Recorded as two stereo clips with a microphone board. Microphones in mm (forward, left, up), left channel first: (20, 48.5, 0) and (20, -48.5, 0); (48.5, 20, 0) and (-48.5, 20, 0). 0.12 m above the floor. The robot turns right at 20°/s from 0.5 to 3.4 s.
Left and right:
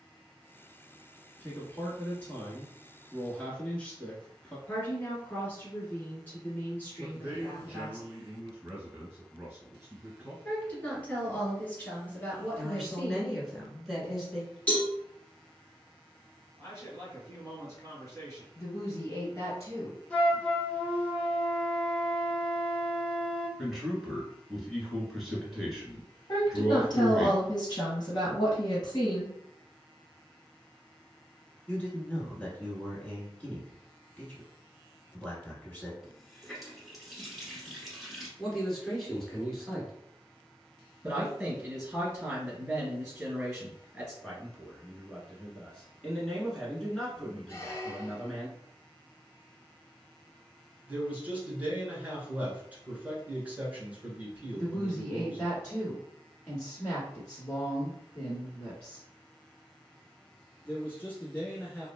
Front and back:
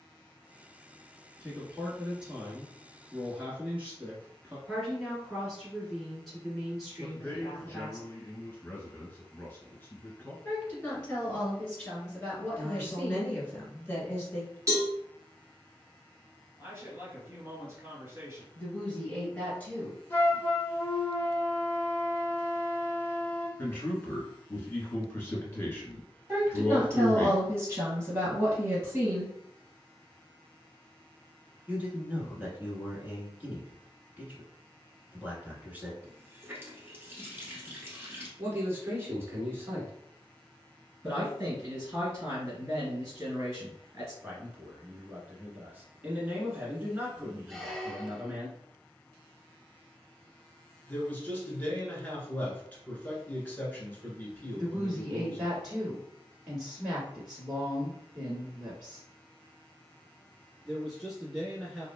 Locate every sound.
1.4 s a man speaking: 105° left, 1.1 m; by 4.6 s 145° left, 1.1 m
4.7 s a woman speaking: 85° left, 1.7 m
7.0 s a man speaking: 60° right, 1.9 m
10.4 s a woman speaking: 40° left, 1.8 m
12.6 s a woman speaking: 5° right, 1.2 m
14.7 s a cowbell: 150° left, 1.6 m
16.6 s a man speaking: 130° left, 1.5 m
18.6 s a woman speaking: 60° left, 1.9 m
20.1 s a flute: 30° left, 0.8 m
23.6 s a man speaking: 5° right, 1.3 m
26.3 s a woman speaking: 115° left, 1.7 m
31.7 s a man speaking: 135° left, 1.3 m
36.0 s a running tap: 175° right, 1.0 m
38.4 s a man speaking: 170° left, 1.2 m
41.0 s a man speaking: 150° right, 1.9 m
44.2 s a man speaking: 155° left, 1.2 m
47.5 s a squeak: 85° left, 0.6 m
50.9 s a man speaking: 40° right, 1.2 m
54.5 s a woman speaking: 105° left, 1.4 m
60.6 s a man speaking: 85° left, 1.1 m